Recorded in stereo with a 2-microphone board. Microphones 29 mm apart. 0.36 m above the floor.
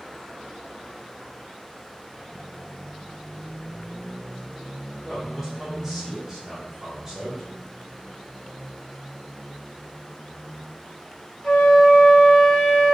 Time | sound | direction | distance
5.0 | a man speaking | 15° right (ahead or behind) | 1.4 m
11.4 | a flute | 20° left (ahead or behind) | 1.6 m